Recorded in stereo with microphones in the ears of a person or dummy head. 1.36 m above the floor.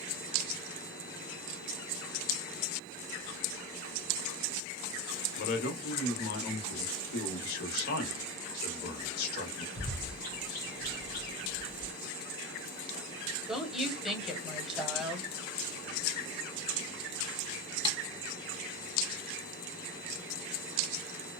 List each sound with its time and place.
5.3 s a man speaking: 55° left (ahead or behind), 1.0 m
9.8 s a bird: 50° left (ahead or behind), 0.7 m
13.5 s a woman speaking: centre (ahead or behind), 1.1 m
17.9 s tapping: 30° left (ahead or behind), 0.9 m